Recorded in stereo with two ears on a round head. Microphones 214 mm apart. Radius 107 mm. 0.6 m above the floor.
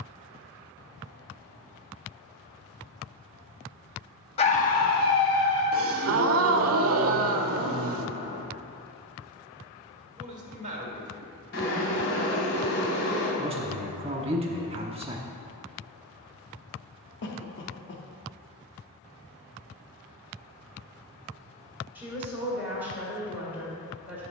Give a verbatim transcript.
Fortunately, I crawled into it out of sight. She was so abashed by their blunder that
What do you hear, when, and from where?
4.4 s a scream: 25° left (ahead or behind), 0.9 m; by 5.6 s 45° left (ahead or behind), 2 m
5.7 s a gasp: 60° right (ahead or behind), 0.5 m
10.2 s a man speaking: 35° right (ahead or behind), 1.7 m
11.5 s boiling: 55° left (ahead or behind), 3 m
13.4 s a man speaking: 25° right (ahead or behind), 1.0 m
17.2 s a cough: 50° left (ahead or behind), 0.8 m
21.9 s a woman speaking: 10° right (ahead or behind), 1.9 m